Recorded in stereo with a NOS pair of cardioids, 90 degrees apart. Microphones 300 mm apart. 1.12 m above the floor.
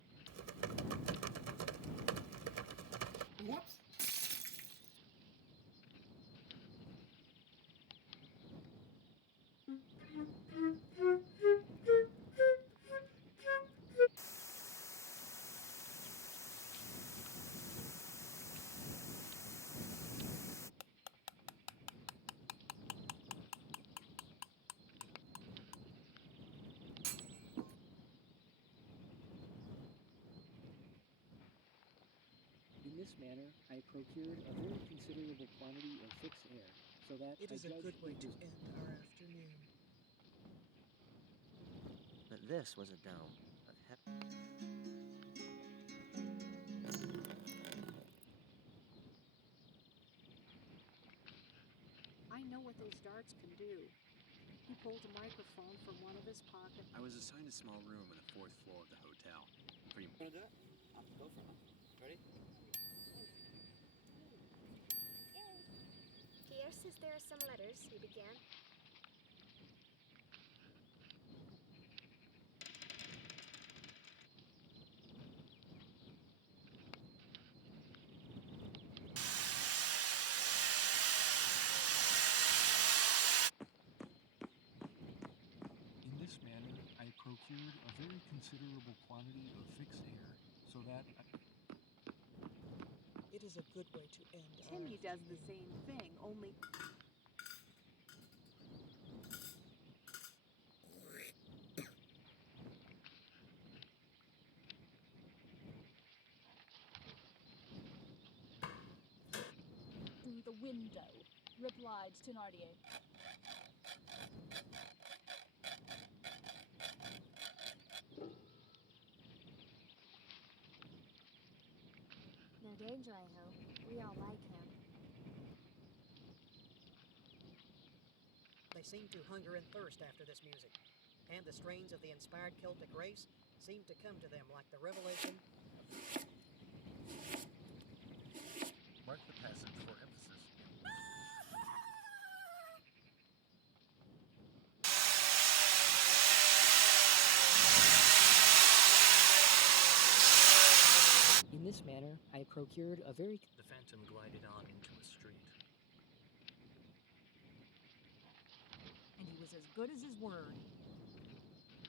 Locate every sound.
0.3 s typing on a keyboard: 60° right
3.4 s breaking glass: 35° right
9.7 s a flute: 40° left
14.2 s a hiss: 10° left
20.8 s cutlery clinking: 60° left
27.0 s a clunk: 60° right
32.8 s a man speaking: 30° right
37.4 s a woman speaking: 40° right
42.3 s a man speaking: 45° right
44.1 s a guitar: 35° right
46.8 s dripping: 45° right
52.3 s a woman speaking: 50° left
56.9 s a man speaking: 60° right
60.2 s a bicycle bell: 25° right
66.5 s a woman speaking: 50° right
72.6 s a rattle: 40° left
79.2 s hammering: 55° right
83.6 s footsteps: straight ahead
86.0 s a man speaking: 65° left
91.3 s footsteps: 65° right
93.3 s a woman speaking: 20° left
94.6 s a woman speaking: 5° right
96.6 s dishes clattering: 65° left
100.8 s throat clearing: 40° left
108.6 s a door slam: 45° left
110.2 s a woman speaking: 15° left
112.8 s an alarm clock: 40° right
118.1 s a piano: 30° left
122.6 s a woman speaking: 15° right
128.7 s a man speaking: 65° right
134.9 s chopping: 25° right
139.1 s a man speaking: 60° right
140.8 s laughter: 45° right
144.8 s hammering: 60° right
151.5 s a man speaking: 20° left
153.6 s a man speaking: 55° left
159.2 s a woman speaking: 65° left